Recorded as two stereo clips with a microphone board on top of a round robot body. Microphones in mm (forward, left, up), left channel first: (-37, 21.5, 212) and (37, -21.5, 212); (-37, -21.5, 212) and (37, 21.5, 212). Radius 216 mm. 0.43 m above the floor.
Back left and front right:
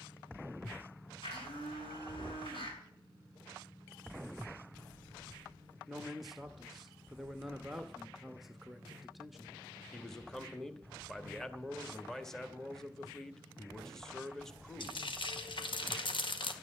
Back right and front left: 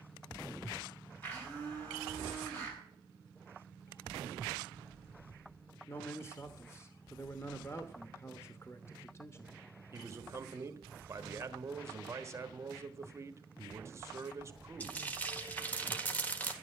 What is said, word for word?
No men stopped him, for there were none about him how to correct his detention. He was accompanied by the admirals and vice admirals of the fleet who were to serve as crew.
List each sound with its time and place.
1.2 s a blender: 145° left, 7.5 m
5.9 s a man speaking: 115° right, 1.2 m
9.9 s a man speaking: 70° left, 1.6 m
14.8 s frying: 140° left, 1.7 m